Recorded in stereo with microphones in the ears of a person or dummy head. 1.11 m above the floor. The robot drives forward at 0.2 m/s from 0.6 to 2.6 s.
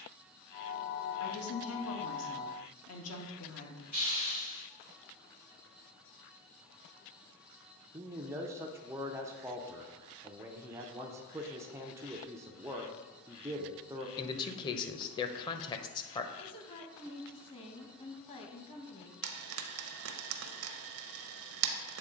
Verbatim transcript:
I disentangled myself and jumped behind him. He knew no such word as falter, and when he had once put his hand to a piece of work, he did it thoroughly. In the two cases, their contexts are... It isn't right for me to sing and play in company.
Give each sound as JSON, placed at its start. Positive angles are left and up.
{"t": 1.2, "sound": "a woman speaking", "side_deg": 75, "distance_m": 1.3}
{"t": 3.9, "sound": "a hiss", "side_deg": 40, "distance_m": 2.0}
{"t": 7.9, "sound": "a man speaking", "side_deg": -15, "distance_m": 0.5}
{"t": 14.2, "sound": "a man speaking", "side_deg": 30, "distance_m": 0.6}
{"t": 16.4, "sound": "a woman speaking", "side_deg": 40, "distance_m": 1.0}
{"t": 19.2, "sound": "frying", "side_deg": -70, "distance_m": 0.6}